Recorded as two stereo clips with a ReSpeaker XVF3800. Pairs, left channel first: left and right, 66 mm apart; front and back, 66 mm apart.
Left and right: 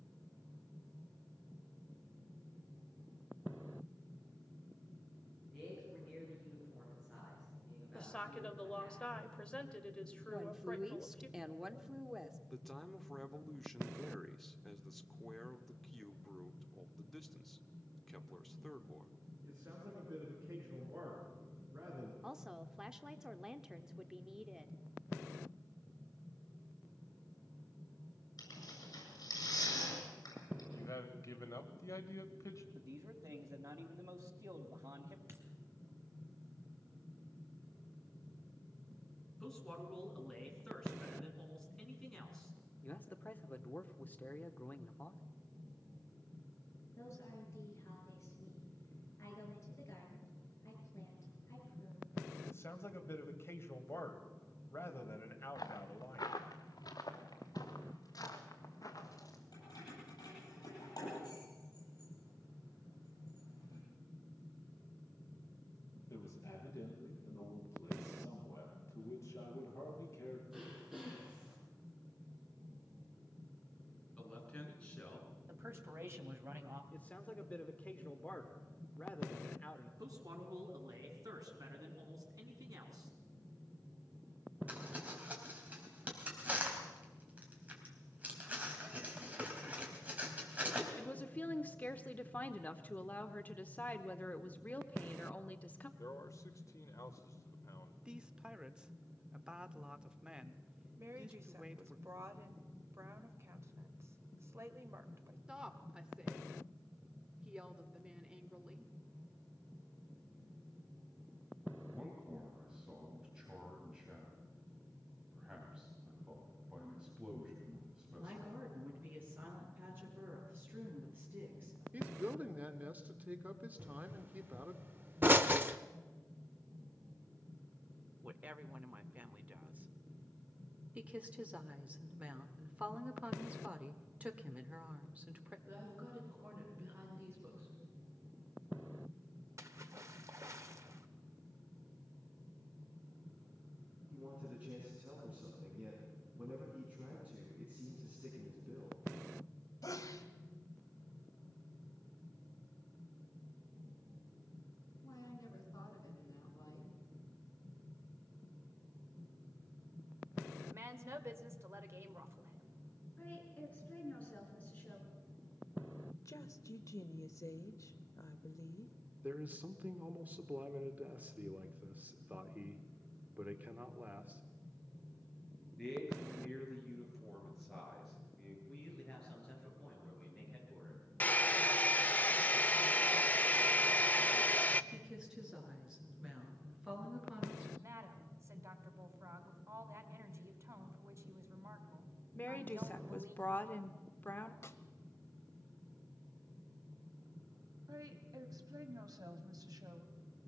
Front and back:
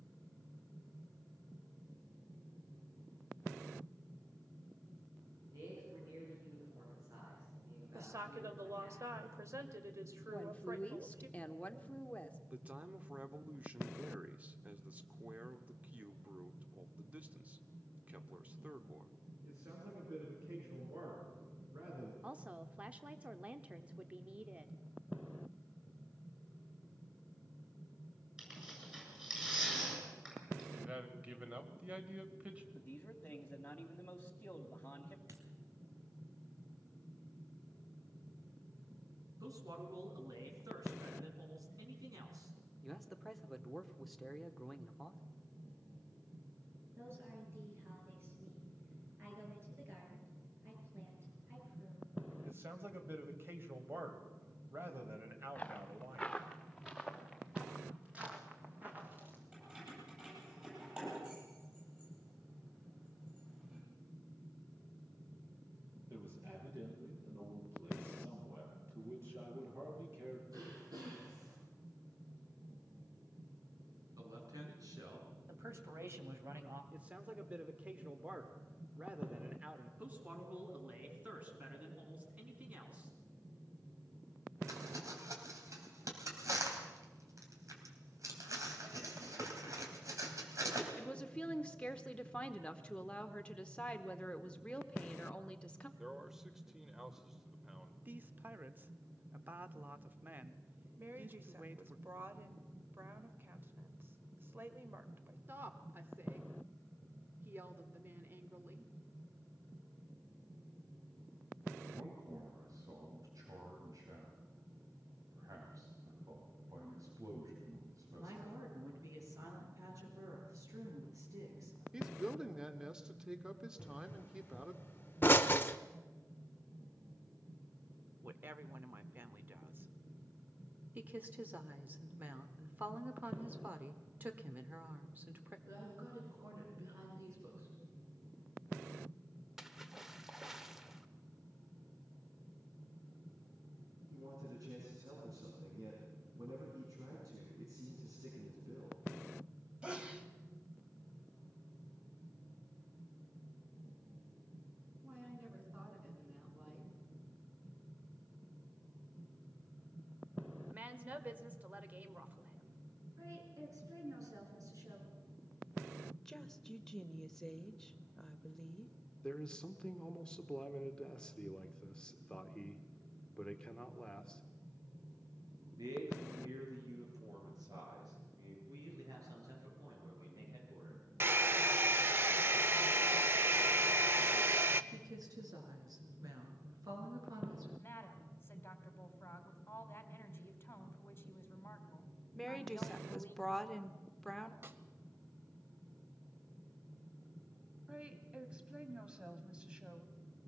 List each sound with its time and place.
5.5 s a man speaking: straight behind, 8.5 m
7.9 s a woman speaking: 160° left, 1.8 m
10.3 s a woman speaking: 20° right, 1.1 m
12.5 s a man speaking: 175° left, 1.1 m
19.4 s a man speaking: 145° right, 5.5 m
22.2 s a woman speaking: 155° right, 0.7 m
28.4 s tearing paper: 105° left, 7.5 m
30.7 s a man speaking: 115° left, 1.9 m
32.8 s a man speaking: 65° right, 2.5 m
35.3 s a dropped coin: 140° right, 1.6 m
39.4 s a man speaking: 170° left, 4.5 m
42.8 s a man speaking: 85° left, 0.9 m
47.0 s a woman speaking: 135° left, 9 m
52.4 s a man speaking: 135° left, 2 m
55.5 s footsteps: 70° left, 2 m; by 59.4 s 125° left, 3.5 m
59.5 s keys jangling: 105° left, 9.5 m
66.1 s a man speaking: 135° left, 8 m
70.5 s throat clearing: 175° right, 6.5 m
74.2 s a man speaking: 160° left, 5.5 m
75.5 s a man speaking: 140° right, 2.5 m
76.9 s a man speaking: 135° left, 1.3 m
80.0 s a man speaking: 115° right, 4.5 m
84.7 s crumpling: 155° right, 3.5 m
91.0 s a woman speaking: 50° left, 0.9 m
96.0 s a man speaking: 100° left, 1.1 m
98.0 s a man speaking: 155° right, 0.8 m
101.0 s a woman speaking: 130° right, 1.6 m
105.5 s a woman speaking: 160° right, 1.4 m
111.9 s a man speaking: 165° right, 3.5 m
118.2 s a woman speaking: 150° right, 7.5 m
121.9 s a man speaking: 115° right, 1.2 m
123.8 s a pop: 40° right, 0.8 m
128.2 s a woman speaking: 145° right, 1.0 m
130.9 s a woman speaking: 145° right, 1.5 m
135.7 s a woman speaking: 140° right, 6.5 m
139.6 s a splash: 95° right, 1.1 m
144.1 s a man speaking: 160° right, 5.5 m
149.8 s a sneeze: 110° left, 2.5 m
155.0 s a woman speaking: 120° left, 6 m
160.7 s a woman speaking: 120° right, 1.6 m
163.2 s a woman speaking: 155° left, 6.5 m
166.2 s a woman speaking: 80° left, 1.3 m
169.2 s a man speaking: 60° right, 1.3 m
175.8 s a man speaking: straight behind, 8 m
178.7 s a man speaking: 165° left, 9.5 m
181.2 s a hair dryer: 145° left, 0.5 m
184.9 s a woman speaking: 170° right, 5.5 m
187.8 s a woman speaking: 50° right, 2.5 m
192.3 s a woman speaking: 80° left, 1.1 m
194.6 s a snare drum: 135° left, 0.8 m
197.9 s a woman speaking: 105° right, 2.5 m